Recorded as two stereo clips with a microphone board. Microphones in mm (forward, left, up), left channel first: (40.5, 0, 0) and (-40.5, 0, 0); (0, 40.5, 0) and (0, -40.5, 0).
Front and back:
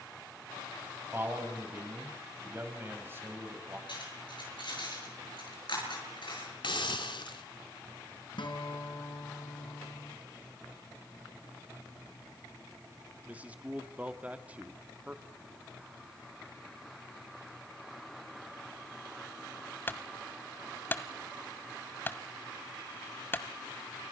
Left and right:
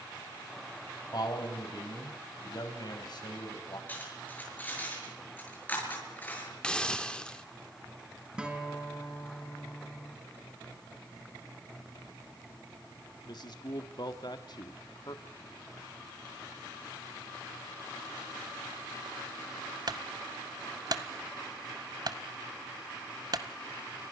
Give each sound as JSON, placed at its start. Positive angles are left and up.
{"t": 1.1, "sound": "a man speaking", "azimuth_deg": 120, "distance_m": 5.5}
{"t": 3.9, "sound": "cutlery clinking", "azimuth_deg": 20, "distance_m": 7.5}
{"t": 6.6, "sound": "a hiss", "azimuth_deg": 10, "distance_m": 1.7}
{"t": 8.4, "sound": "a guitar", "azimuth_deg": -10, "distance_m": 3.0}
{"t": 13.2, "sound": "a man speaking", "azimuth_deg": 110, "distance_m": 1.9}
{"t": 19.9, "sound": "a clunk", "azimuth_deg": -60, "distance_m": 1.2}